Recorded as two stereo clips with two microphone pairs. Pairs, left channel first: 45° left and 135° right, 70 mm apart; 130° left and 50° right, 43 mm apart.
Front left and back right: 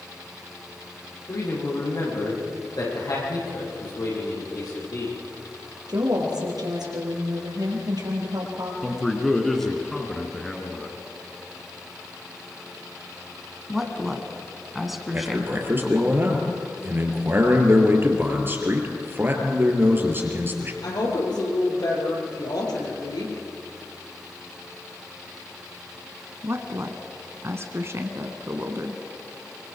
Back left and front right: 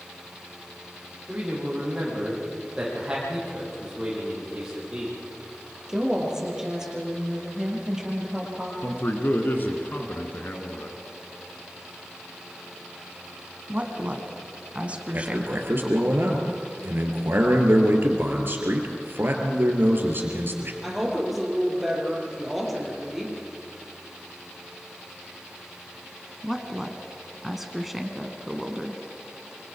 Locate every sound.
1.3 s a man speaking: 25° left, 9 m
5.9 s a woman speaking: 125° right, 4.5 m
8.8 s a man speaking: 125° left, 2 m
13.7 s a woman speaking: 50° right, 1.8 m
15.1 s a man speaking: 80° right, 3 m
20.8 s a woman speaking: 35° left, 5.5 m
26.4 s a woman speaking: 130° right, 1.2 m